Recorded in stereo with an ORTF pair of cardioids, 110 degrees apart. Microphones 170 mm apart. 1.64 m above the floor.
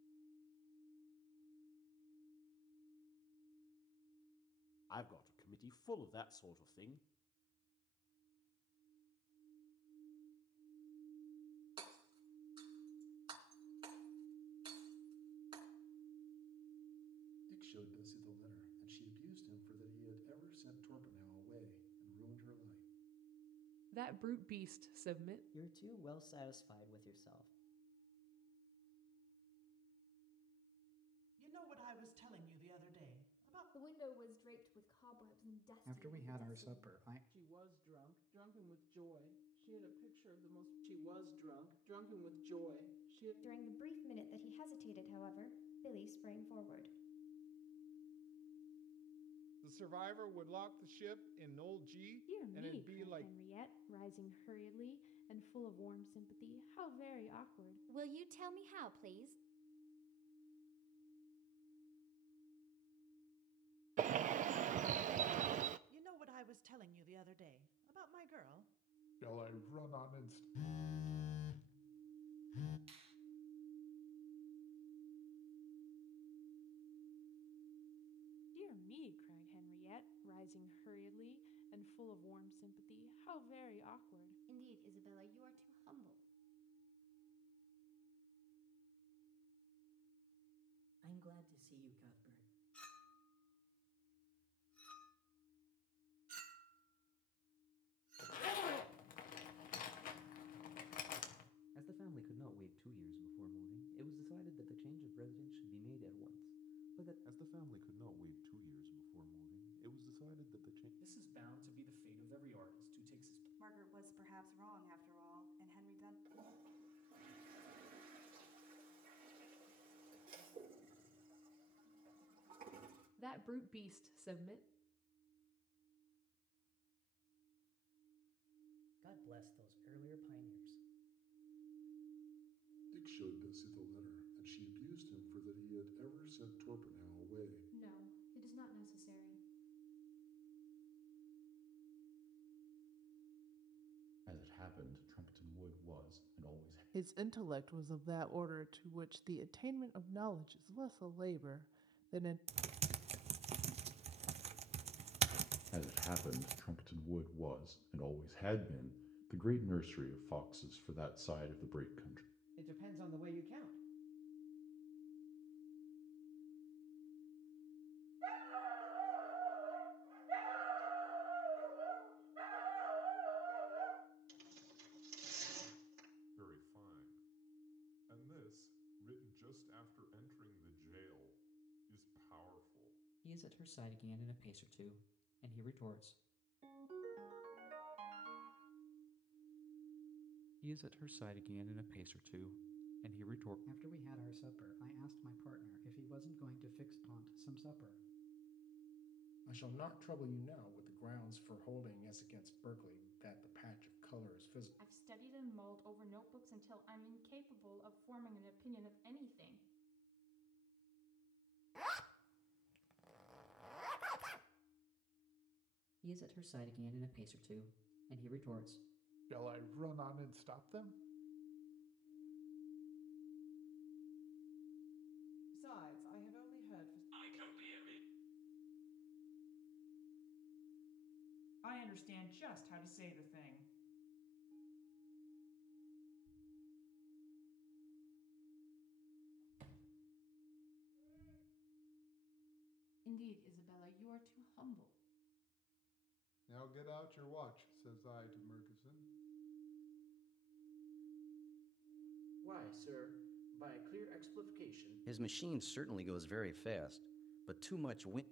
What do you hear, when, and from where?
4.9 s a man speaking: 20° left, 0.8 m
11.8 s hammering: 35° right, 4 m
17.5 s a man speaking: 60° right, 3 m
23.9 s a woman speaking: 65° right, 0.5 m
25.5 s a man speaking: 25° left, 1.0 m
31.4 s a woman speaking: 45° right, 4.5 m
33.7 s a woman speaking: 25° left, 1.7 m
35.9 s a man speaking: 15° right, 1.8 m
37.3 s a woman speaking: 30° right, 1.1 m
40.8 s a woman speaking: 45° right, 3 m
43.4 s a woman speaking: 40° left, 1.5 m
49.6 s a woman speaking: 55° right, 0.6 m
52.3 s a woman speaking: 45° left, 0.6 m
57.9 s a woman speaking: 55° right, 0.7 m
64.0 s a bird: 50° right, 0.6 m
65.9 s a woman speaking: 50° right, 0.8 m
69.2 s a man speaking: 40° left, 1.5 m
70.5 s a phone buzzing: 45° left, 0.6 m
72.9 s a finger snap: 35° right, 1.6 m
78.5 s a woman speaking: 40° left, 0.7 m
84.5 s a woman speaking: 45° right, 1.9 m
91.0 s a man speaking: 65° right, 2.5 m
92.7 s a clink: 5° left, 2.0 m
96.3 s a clink: 55° right, 1.6 m
98.2 s a zipper: 55° left, 1.2 m
101.8 s a man speaking: 5° right, 0.9 m
107.2 s a man speaking: 25° right, 1.1 m
111.0 s a man speaking: 55° right, 3 m
113.6 s a woman speaking: 25° right, 2.5 m
116.2 s a toilet flushing: 55° right, 3 m
123.2 s a woman speaking: 5° right, 0.9 m
129.0 s a man speaking: 55° right, 1.0 m
132.9 s a man speaking: 65° right, 3.5 m
137.7 s a woman speaking: 60° left, 2.5 m
144.3 s a man speaking: 25° right, 3 m
146.9 s a woman speaking: 25° right, 0.5 m
152.5 s typing on a keyboard: 40° right, 0.6 m
155.7 s a man speaking: 5° left, 0.9 m
162.6 s a woman speaking: 45° right, 1.1 m
168.2 s a dog barking: 35° right, 3.5 m
174.3 s tearing paper: 70° right, 3.5 m
176.4 s a man speaking: 20° right, 2.5 m
183.2 s a man speaking: 35° left, 1.6 m
186.6 s a ringtone: 40° right, 2.5 m
190.6 s a man speaking: 10° right, 0.7 m
193.7 s a man speaking: 5° right, 1.2 m
199.5 s a man speaking: 50° left, 1.7 m
204.8 s a woman speaking: 20° right, 3 m
211.8 s a zipper: straight ahead, 0.9 m
216.0 s a man speaking: 25° right, 2 m
219.3 s a man speaking: 35° right, 1.0 m
225.5 s a woman speaking: 55° left, 1.3 m
227.1 s whispering: 40° right, 3 m
231.6 s a woman speaking: 60° left, 2.5 m
236.3 s a thud: 50° right, 3 m
243.1 s a woman speaking: 60° left, 1.8 m
246.5 s a man speaking: 30° left, 1.5 m
252.4 s a man speaking: 70° right, 3.5 m
255.1 s a man speaking: straight ahead, 0.5 m